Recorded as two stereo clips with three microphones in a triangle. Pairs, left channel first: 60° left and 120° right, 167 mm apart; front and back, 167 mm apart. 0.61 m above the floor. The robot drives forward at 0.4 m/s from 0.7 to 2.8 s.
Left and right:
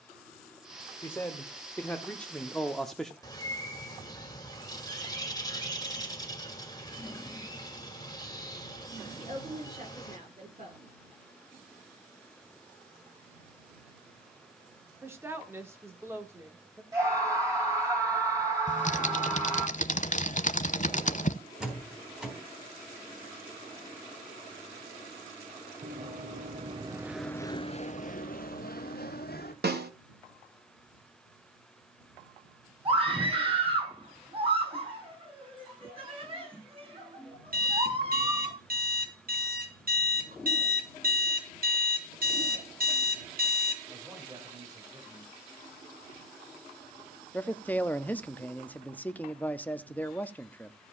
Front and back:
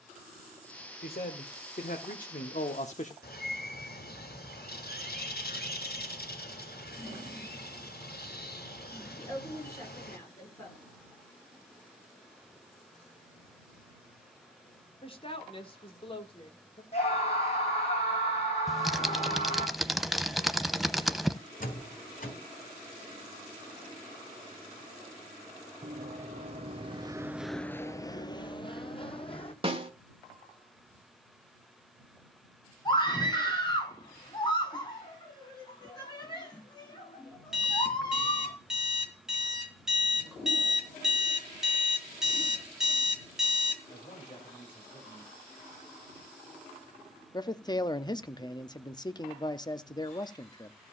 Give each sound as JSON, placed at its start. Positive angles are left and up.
{"t": 1.0, "sound": "a man speaking", "azimuth_deg": -15, "distance_m": 1.5}
{"t": 3.2, "sound": "a bird", "azimuth_deg": -5, "distance_m": 2.5}
{"t": 9.2, "sound": "a woman speaking", "azimuth_deg": -70, "distance_m": 8.5}
{"t": 15.0, "sound": "a woman speaking", "azimuth_deg": -50, "distance_m": 1.9}
{"t": 16.9, "sound": "a scream", "azimuth_deg": -50, "distance_m": 4.5}
{"t": 18.7, "sound": "typing on a keyboard", "azimuth_deg": 90, "distance_m": 0.7}
{"t": 21.6, "sound": "a door slam", "azimuth_deg": -35, "distance_m": 4.0}
{"t": 25.8, "sound": "running footsteps", "azimuth_deg": -140, "distance_m": 1.3}
{"t": 29.6, "sound": "a snare drum", "azimuth_deg": -125, "distance_m": 1.9}
{"t": 32.9, "sound": "a scream", "azimuth_deg": -65, "distance_m": 5.5}
{"t": 37.5, "sound": "an alarm clock", "azimuth_deg": -95, "distance_m": 3.0}
{"t": 43.9, "sound": "a man speaking", "azimuth_deg": -55, "distance_m": 3.0}
{"t": 47.3, "sound": "a man speaking", "azimuth_deg": -5, "distance_m": 0.7}